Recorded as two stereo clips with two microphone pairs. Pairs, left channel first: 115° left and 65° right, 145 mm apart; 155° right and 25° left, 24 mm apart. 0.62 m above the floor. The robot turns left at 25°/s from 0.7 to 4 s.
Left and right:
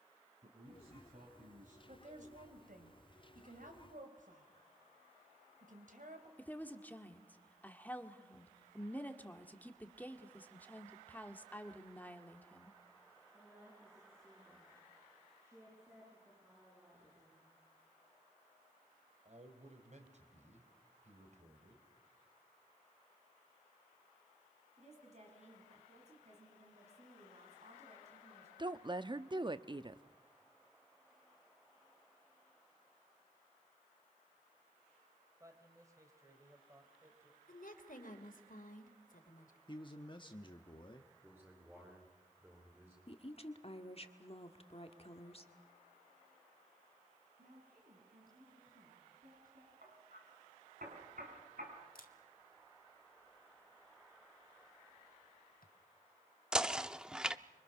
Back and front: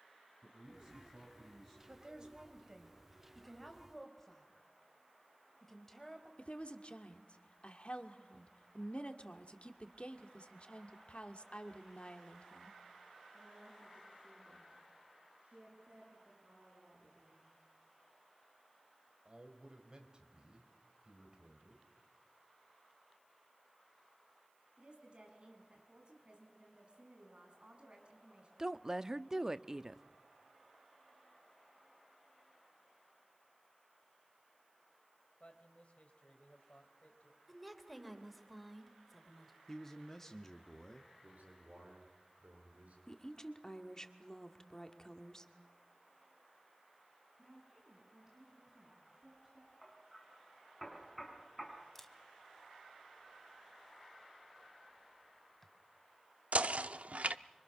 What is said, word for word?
But we see properties. But there's one thing. You can have a world plow. You can tear up. If there was a giant, a hellhound, a minotaur to keep the gate of this enchanted palace, I would annihilate him. I would have meant to be, he retorted. It is the dead hand that holds in prison the proximity laws, all direct information. Don't let her do it, Edith. But in this history, we have thought fit to... The next thing I must find, said the mentor. He was a messenger boy. It was like water, though it isn't. The ancient Irish loved bright colors.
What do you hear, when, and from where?
0.4 s a man speaking: 20° right, 4.5 m; by 1.8 s 45° right, 4.5 m
1.9 s a woman speaking: 30° right, 3.5 m; by 6.3 s 80° right, 3.5 m
6.4 s a woman speaking: 165° right, 1.7 m
13.3 s a woman speaking: 10° left, 9.5 m
19.2 s a man speaking: 30° right, 3 m
24.8 s a woman speaking: 25° right, 5 m
28.6 s a woman speaking: 40° right, 0.6 m
35.4 s a man speaking: 130° right, 3 m
37.5 s a woman speaking: 115° left, 2.5 m
39.7 s a man speaking: 145° left, 1.1 m
41.2 s a man speaking: 10° left, 9.5 m
43.1 s a woman speaking: 145° left, 1.7 m
47.4 s a woman speaking: 50° right, 6 m
49.8 s hammering: 70° right, 5 m
52.0 s a camera shutter: 120° left, 1.9 m
56.5 s knocking: 25° left, 0.6 m